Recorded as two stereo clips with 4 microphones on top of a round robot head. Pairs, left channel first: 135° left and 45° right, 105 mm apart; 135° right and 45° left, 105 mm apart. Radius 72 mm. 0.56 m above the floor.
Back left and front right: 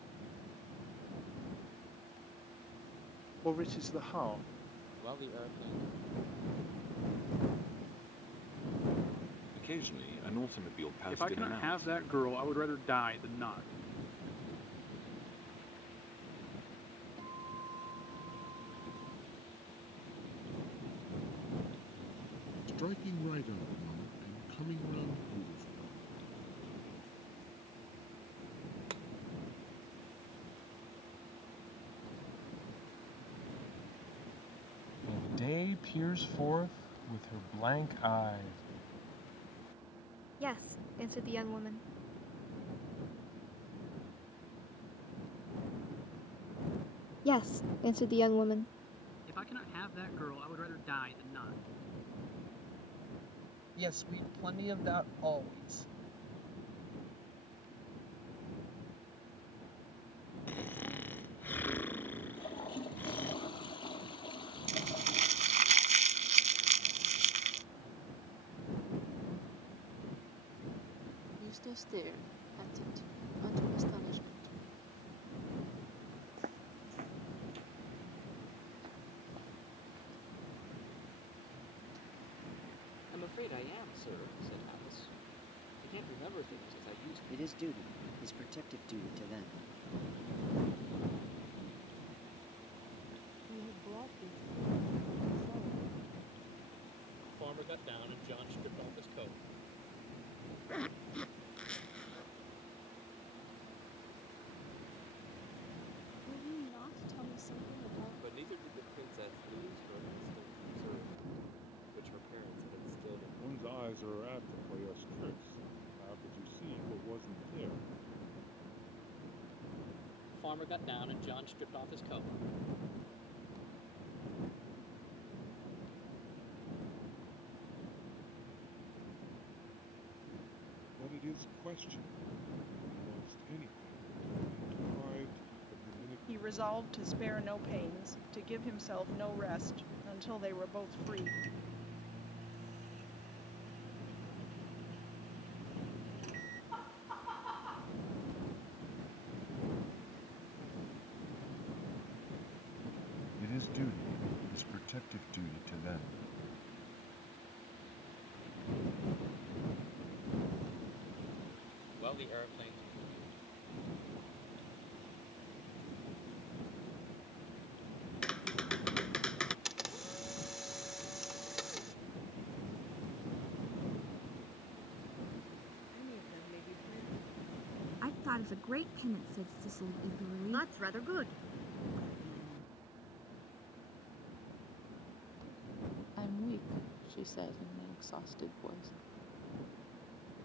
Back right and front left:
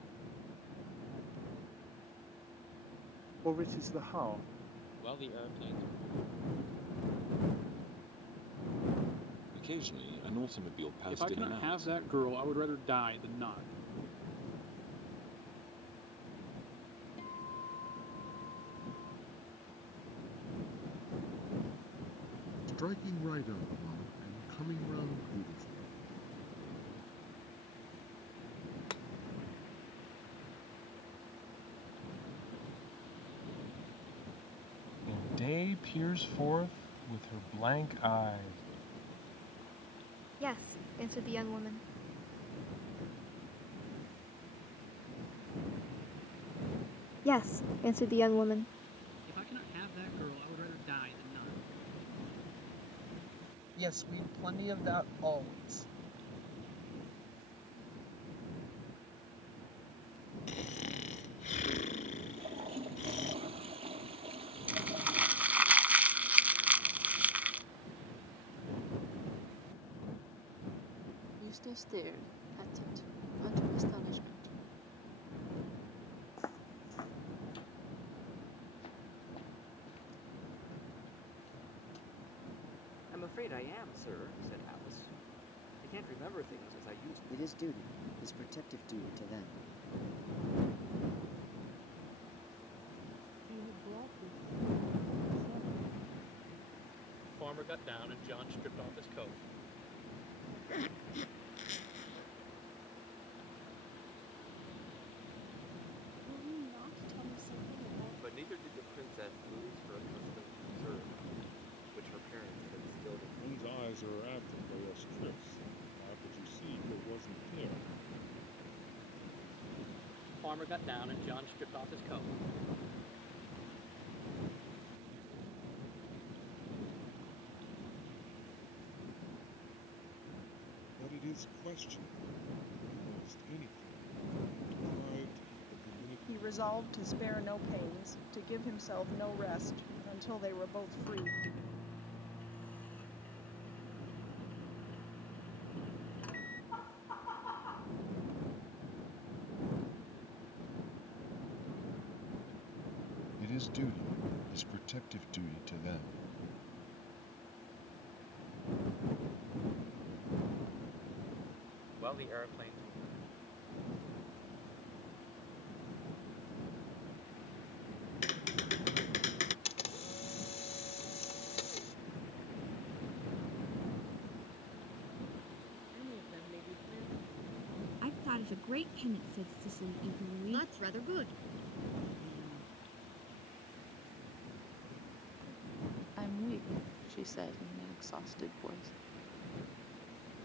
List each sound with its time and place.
3.4 s a man speaking: 55° left
5.0 s a man speaking: 110° right
9.6 s a man speaking: 65° left
11.1 s a man speaking: 60° left
17.2 s a guitar: 100° right
22.7 s a man speaking: 170° left
28.9 s chopping: 90° right
35.1 s a man speaking: 175° right
40.4 s a woman speaking: 5° right
47.2 s a woman speaking: 160° left
49.3 s a man speaking: 55° left
53.8 s a woman speaking: 5° right
60.5 s snoring: 155° right
62.4 s a toilet flushing: 85° left
64.7 s crumpling: 30° right
71.4 s a woman speaking: straight ahead
76.4 s footsteps: 65° right; by 82.0 s 105° right
83.1 s a man speaking: 160° left
87.3 s a man speaking: 125° right
93.4 s a woman speaking: 20° left
97.3 s a man speaking: 35° right
100.7 s a zipper: 145° right
106.3 s a woman speaking: 80° left
108.2 s a man speaking: 30° right
113.4 s a man speaking: 120° right
120.3 s a man speaking: 120° left
131.0 s a man speaking: 125° right
136.3 s a woman speaking: 125° right
141.1 s a microwave: 60° right
146.7 s laughter: 135° right
153.4 s a man speaking: 155° right
162.0 s a man speaking: 115° left
168.2 s tapping: 145° right
169.7 s a camera shutter: 135° right
175.9 s a woman speaking: 120° left
178.0 s a woman speaking: 15° left
180.5 s a woman speaking: 25° left
186.2 s a woman speaking: 140° left